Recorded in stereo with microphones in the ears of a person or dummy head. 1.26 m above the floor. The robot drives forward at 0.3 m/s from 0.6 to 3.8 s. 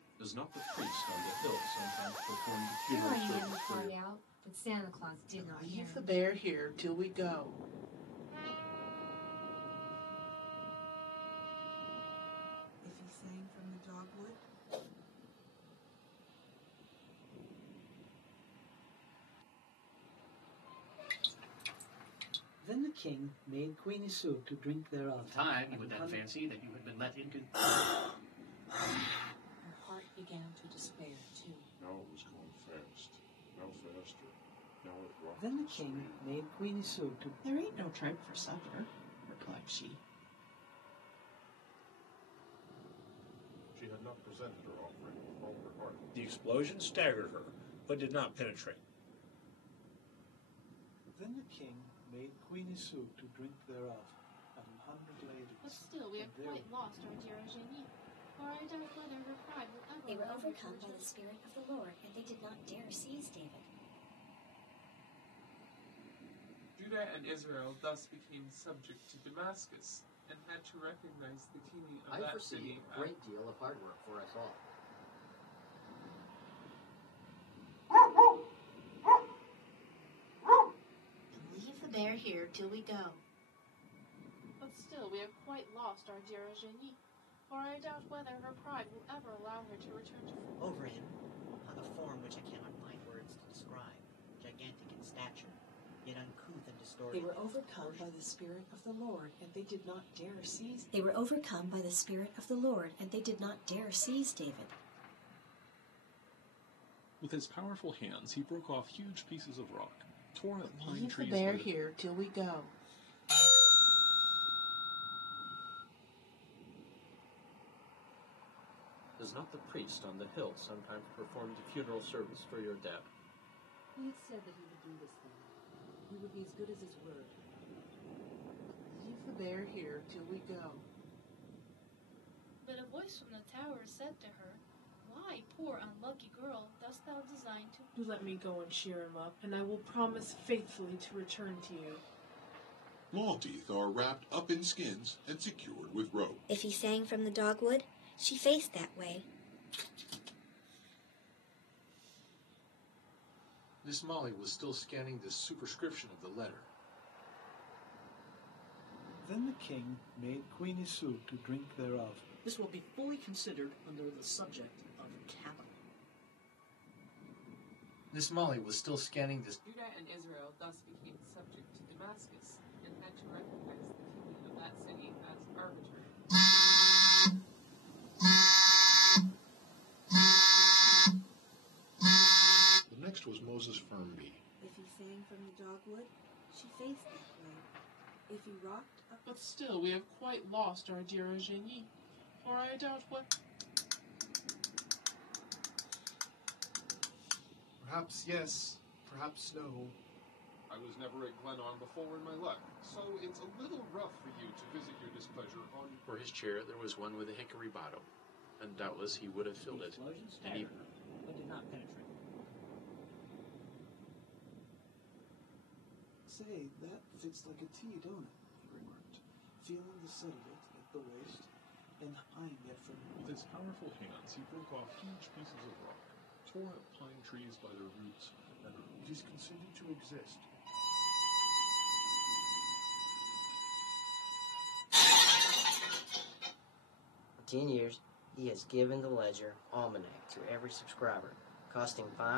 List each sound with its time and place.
0.2 s a man speaking: 55° right (ahead or behind), 1.0 m; by 3.9 s 40° right (ahead or behind), 1.2 m
2.9 s a woman speaking: 40° right (ahead or behind), 1.5 m; by 6.2 s 35° right (ahead or behind), 1.8 m
5.4 s a woman speaking: 55° right (ahead or behind), 1.1 m
8.3 s a trumpet: 45° right (ahead or behind), 1.2 m
12.8 s a woman speaking: 75° right (ahead or behind), 1.3 m
14.7 s a whoosh: 25° right (ahead or behind), 1.4 m
21.1 s dripping: 25° right (ahead or behind), 0.9 m
22.6 s a man speaking: 60° right (ahead or behind), 0.8 m
25.2 s a man speaking: 55° right (ahead or behind), 0.9 m
27.5 s a gasp: 30° left (ahead or behind), 0.8 m
29.6 s a woman speaking: 25° right (ahead or behind), 1.7 m
31.8 s a man speaking: 40° left (ahead or behind), 1.0 m
35.4 s a man speaking: 20° right (ahead or behind), 0.9 m
37.4 s a woman speaking: 50° right (ahead or behind), 2.0 m
43.8 s a man speaking: 40° right (ahead or behind), 1.7 m
46.1 s a man speaking: 60° left (ahead or behind), 0.6 m
51.1 s a man speaking: 40° right (ahead or behind), 1.6 m
55.6 s a woman speaking: 30° right (ahead or behind), 1.3 m
60.1 s a woman speaking: 45° right (ahead or behind), 1.8 m
66.8 s a woman speaking: 85° right, 0.9 m
72.1 s a man speaking: 20° right (ahead or behind), 1.6 m
77.9 s a dog barking: 10° right (ahead or behind), 1.9 m
81.3 s a woman speaking: 60° right (ahead or behind), 1.0 m
84.6 s a woman speaking: 10° right (ahead or behind), 1.5 m
90.6 s a man speaking: 30° left (ahead or behind), 1.0 m
97.1 s a woman speaking: 45° right (ahead or behind), 1.8 m
100.9 s a woman speaking: 70° right (ahead or behind), 0.8 m
107.2 s a man speaking: 25° left (ahead or behind), 0.5 m
110.6 s a woman speaking: 20° right (ahead or behind), 0.6 m
113.3 s a bell: 15° left (ahead or behind), 1.0 m
119.2 s a man speaking: 5° right (ahead or behind), 0.6 m
124.0 s a woman speaking: 35° right (ahead or behind), 1.1 m
128.7 s a woman speaking: 20° right (ahead or behind), 1.0 m
132.6 s a woman speaking: 35° right (ahead or behind), 0.9 m
138.0 s a woman speaking: 50° right (ahead or behind), 1.9 m
143.1 s a man speaking: 35° right (ahead or behind), 0.6 m
146.5 s a woman speaking: 40° left (ahead or behind), 0.5 m
149.7 s a crack: 40° right (ahead or behind), 1.8 m
153.8 s a man speaking: 5° right (ahead or behind), 1.8 m
159.2 s a man speaking: 35° left (ahead or behind), 0.6 m
162.4 s a man speaking: 50° right (ahead or behind), 0.6 m
168.1 s a man speaking: 55° left (ahead or behind), 0.9 m
169.7 s a woman speaking: 20° right (ahead or behind), 1.5 m
176.3 s a phone buzzing: 20° right (ahead or behind), 0.6 m
182.9 s a man speaking: 45° right (ahead or behind), 0.7 m
184.6 s a woman speaking: 25° right (ahead or behind), 1.2 m
189.3 s a woman speaking: 35° right (ahead or behind), 1.0 m
193.3 s cutlery clinking: 55° left (ahead or behind), 0.7 m
197.8 s a man speaking: 10° right (ahead or behind), 1.7 m
200.7 s a man speaking: 5° right (ahead or behind), 1.0 m
206.1 s a man speaking: 5° left (ahead or behind), 0.5 m
209.7 s a man speaking: 5° left (ahead or behind), 1.9 m
216.3 s a man speaking: 30° right (ahead or behind), 1.3 m
223.2 s a man speaking: 30° right (ahead or behind), 0.6 m
229.0 s a man speaking: 70° right (ahead or behind), 1.2 m
230.7 s a violin: 75° right (ahead or behind), 1.0 m
234.9 s breaking glass: 10° right (ahead or behind), 1.3 m
237.4 s a man speaking: 85° left, 0.8 m